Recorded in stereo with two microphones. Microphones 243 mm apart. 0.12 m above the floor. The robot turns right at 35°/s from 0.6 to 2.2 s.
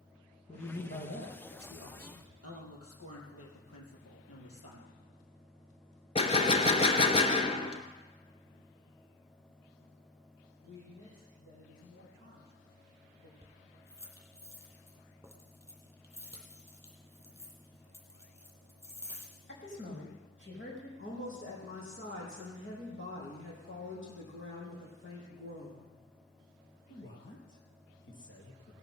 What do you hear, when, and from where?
0.5 s a man speaking: 30° left, 3.5 m; by 2.3 s 85° left, 3.5 m
2.4 s a woman speaking: 70° left (ahead or behind), 3.5 m
6.2 s a gunshot: 25° left (ahead or behind), 1.0 m
10.6 s a man speaking: 55° left (ahead or behind), 4.5 m
13.4 s keys jangling: 10° right (ahead or behind), 2.5 m
19.5 s a woman speaking: 50° left (ahead or behind), 4.5 m
21.0 s a woman speaking: 55° left (ahead or behind), 5 m
26.9 s a man speaking: 50° left (ahead or behind), 3 m